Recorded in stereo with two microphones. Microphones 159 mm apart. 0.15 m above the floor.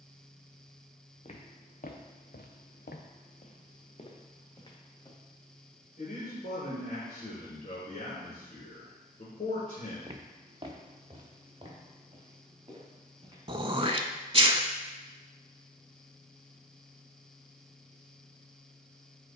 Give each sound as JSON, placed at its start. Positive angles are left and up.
{"t": 1.2, "sound": "footsteps", "side_deg": 45, "distance_m": 1.4}
{"t": 6.0, "sound": "a man speaking", "side_deg": 60, "distance_m": 3.0}
{"t": 10.1, "sound": "footsteps", "side_deg": -35, "distance_m": 0.8}
{"t": 13.5, "sound": "throat clearing", "side_deg": -35, "distance_m": 0.5}